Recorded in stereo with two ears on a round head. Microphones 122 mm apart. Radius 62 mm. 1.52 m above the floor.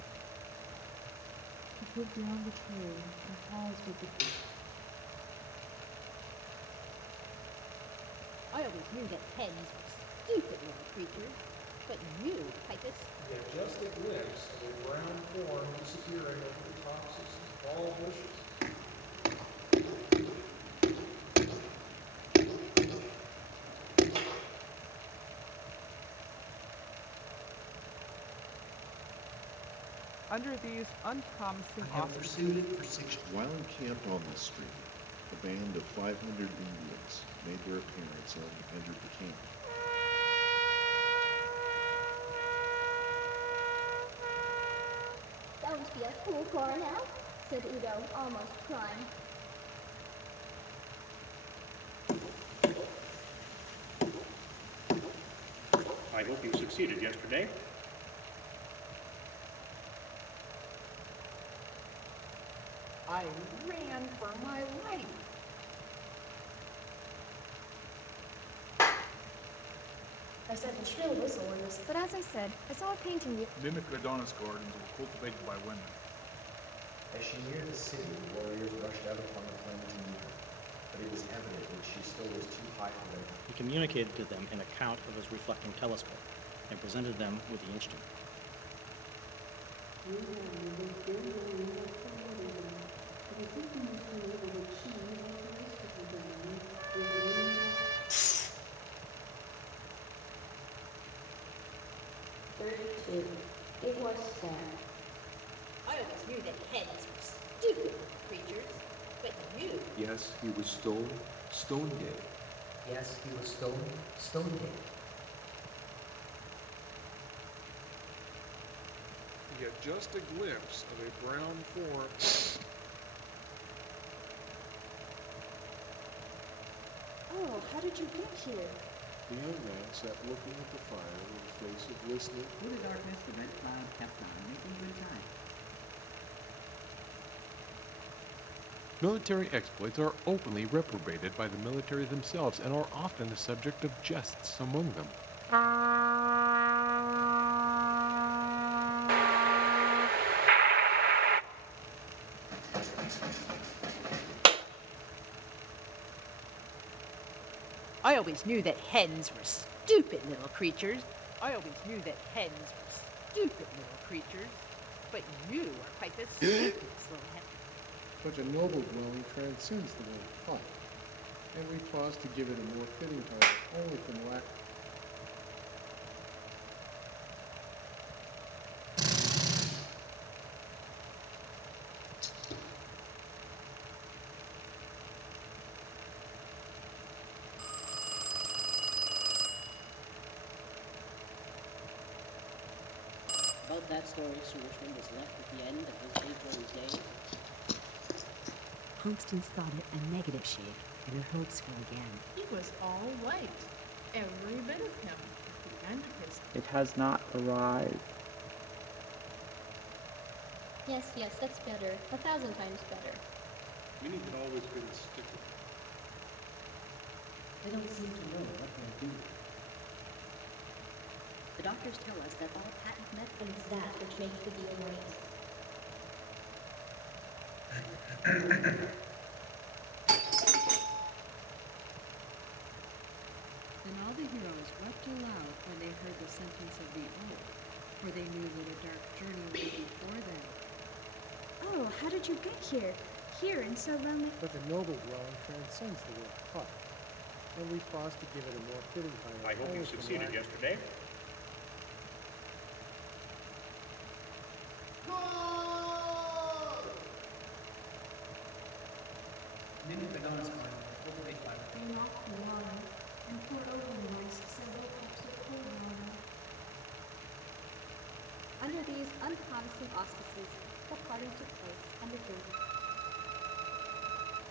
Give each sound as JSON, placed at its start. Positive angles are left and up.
{"t": 1.8, "sound": "a woman speaking", "side_deg": -25, "distance_m": 2.0}
{"t": 4.2, "sound": "a snare drum", "side_deg": 75, "distance_m": 4.0}
{"t": 8.5, "sound": "a woman speaking", "side_deg": -35, "distance_m": 1.0}
{"t": 13.2, "sound": "a man speaking", "side_deg": 40, "distance_m": 7.5}
{"t": 18.6, "sound": "knocking", "side_deg": -75, "distance_m": 3.0}
{"t": 24.1, "sound": "a clap", "side_deg": -45, "distance_m": 8.0}
{"t": 30.3, "sound": "a woman speaking", "side_deg": 10, "distance_m": 0.8}
{"t": 31.8, "sound": "a woman speaking", "side_deg": 85, "distance_m": 5.0}
{"t": 33.3, "sound": "a man speaking", "side_deg": -60, "distance_m": 2.0}
{"t": 39.6, "sound": "a trumpet", "side_deg": -50, "distance_m": 0.6}
{"t": 45.6, "sound": "a woman speaking", "side_deg": -30, "distance_m": 3.0}
{"t": 52.1, "sound": "tapping", "side_deg": 55, "distance_m": 2.0}
{"t": 56.1, "sound": "a man speaking", "side_deg": -70, "distance_m": 3.5}
{"t": 63.1, "sound": "a woman speaking", "side_deg": -5, "distance_m": 4.0}
{"t": 68.8, "sound": "a clap", "side_deg": 20, "distance_m": 0.7}
{"t": 70.5, "sound": "a woman speaking", "side_deg": -20, "distance_m": 9.5}
{"t": 71.9, "sound": "a woman speaking", "side_deg": 15, "distance_m": 1.2}
{"t": 73.6, "sound": "a man speaking", "side_deg": 15, "distance_m": 2.0}
{"t": 77.1, "sound": "a man speaking", "side_deg": -20, "distance_m": 9.0}
{"t": 83.5, "sound": "a man speaking", "side_deg": -60, "distance_m": 1.2}
{"t": 90.0, "sound": "a woman speaking", "side_deg": -65, "distance_m": 5.0}
{"t": 96.7, "sound": "a trumpet", "side_deg": -25, "distance_m": 6.0}
{"t": 98.1, "sound": "breathing", "side_deg": 60, "distance_m": 1.4}
{"t": 102.6, "sound": "a woman speaking", "side_deg": 30, "distance_m": 6.5}
{"t": 105.9, "sound": "a woman speaking", "side_deg": -50, "distance_m": 6.0}
{"t": 110.0, "sound": "a man speaking", "side_deg": -10, "distance_m": 3.5}
{"t": 112.8, "sound": "a man speaking", "side_deg": 10, "distance_m": 9.0}
{"t": 119.5, "sound": "a man speaking", "side_deg": -75, "distance_m": 1.3}
{"t": 122.2, "sound": "breathing", "side_deg": -75, "distance_m": 0.7}
{"t": 127.3, "sound": "a woman speaking", "side_deg": -35, "distance_m": 4.5}
{"t": 129.3, "sound": "a man speaking", "side_deg": -35, "distance_m": 3.0}
{"t": 132.6, "sound": "a man speaking", "side_deg": 75, "distance_m": 3.0}
{"t": 139.0, "sound": "a man speaking", "side_deg": -5, "distance_m": 0.6}
{"t": 145.5, "sound": "a trumpet", "side_deg": -30, "distance_m": 1.1}
{"t": 149.1, "sound": "an explosion", "side_deg": -75, "distance_m": 0.8}
{"t": 152.5, "sound": "dishes clattering", "side_deg": -25, "distance_m": 5.5}
{"t": 154.4, "sound": "a clap", "side_deg": -40, "distance_m": 0.5}
{"t": 158.0, "sound": "a woman speaking", "side_deg": -5, "distance_m": 0.6}
{"t": 161.4, "sound": "a woman speaking", "side_deg": 10, "distance_m": 0.7}
{"t": 166.4, "sound": "a gasp", "side_deg": -50, "distance_m": 0.7}
{"t": 168.2, "sound": "a man speaking", "side_deg": -70, "distance_m": 1.8}
{"t": 173.4, "sound": "a clap", "side_deg": -60, "distance_m": 0.5}
{"t": 179.0, "sound": "a drill", "side_deg": -30, "distance_m": 7.0}
{"t": 182.2, "sound": "a gunshot", "side_deg": 75, "distance_m": 5.5}
{"t": 187.6, "sound": "a phone ringing", "side_deg": -5, "distance_m": 1.4}
{"t": 193.6, "sound": "a man speaking", "side_deg": 75, "distance_m": 3.0}
{"t": 196.2, "sound": "running footsteps", "side_deg": 10, "distance_m": 1.7}
{"t": 199.0, "sound": "a woman speaking", "side_deg": -60, "distance_m": 0.6}
{"t": 202.4, "sound": "a woman speaking", "side_deg": -85, "distance_m": 2.5}
{"t": 206.5, "sound": "a woman speaking", "side_deg": -30, "distance_m": 0.5}
{"t": 210.9, "sound": "a woman speaking", "side_deg": -40, "distance_m": 3.0}
{"t": 214.0, "sound": "a man speaking", "side_deg": -75, "distance_m": 3.5}
{"t": 217.6, "sound": "a man speaking", "side_deg": 80, "distance_m": 3.0}
{"t": 221.6, "sound": "a woman speaking", "side_deg": 70, "distance_m": 3.0}
{"t": 223.4, "sound": "a woman speaking", "side_deg": -45, "distance_m": 6.0}
{"t": 227.7, "sound": "throat clearing", "side_deg": 85, "distance_m": 5.5}
{"t": 230.1, "sound": "a doorbell", "side_deg": -60, "distance_m": 1.1}
{"t": 233.8, "sound": "a woman speaking", "side_deg": -70, "distance_m": 2.5}
{"t": 239.5, "sound": "whispering", "side_deg": 80, "distance_m": 4.0}
{"t": 241.6, "sound": "a woman speaking", "side_deg": 85, "distance_m": 1.4}
{"t": 244.4, "sound": "a man speaking", "side_deg": -25, "distance_m": 1.2}
{"t": 249.4, "sound": "a man speaking", "side_deg": 70, "distance_m": 4.5}
{"t": 255.0, "sound": "a shout", "side_deg": -10, "distance_m": 8.5}
{"t": 259.8, "sound": "a man speaking", "side_deg": 75, "distance_m": 9.0}
{"t": 261.7, "sound": "a woman speaking", "side_deg": 85, "distance_m": 9.5}
{"t": 268.6, "sound": "a woman speaking", "side_deg": -35, "distance_m": 3.0}
{"t": 272.5, "sound": "a violin", "side_deg": -40, "distance_m": 0.9}